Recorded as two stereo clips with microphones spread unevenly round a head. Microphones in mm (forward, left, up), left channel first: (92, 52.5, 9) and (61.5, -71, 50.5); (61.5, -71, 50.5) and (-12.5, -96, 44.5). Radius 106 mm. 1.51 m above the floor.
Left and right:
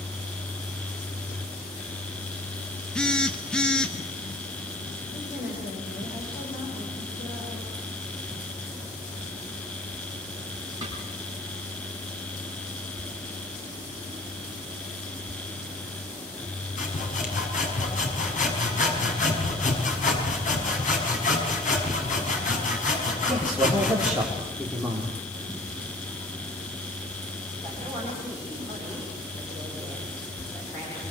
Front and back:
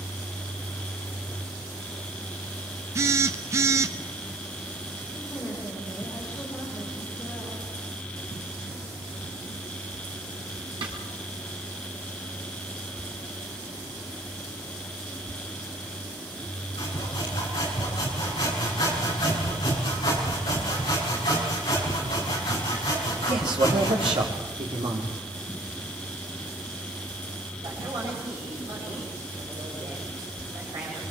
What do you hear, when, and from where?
3.0 s a phone buzzing: 165° right, 0.7 m
5.1 s a woman speaking: 90° left, 6.5 m
10.8 s a snare drum: 170° right, 3.5 m
16.8 s sawing: 60° left, 5.5 m
23.3 s a man speaking: 170° left, 4 m
27.6 s a man speaking: 160° left, 6 m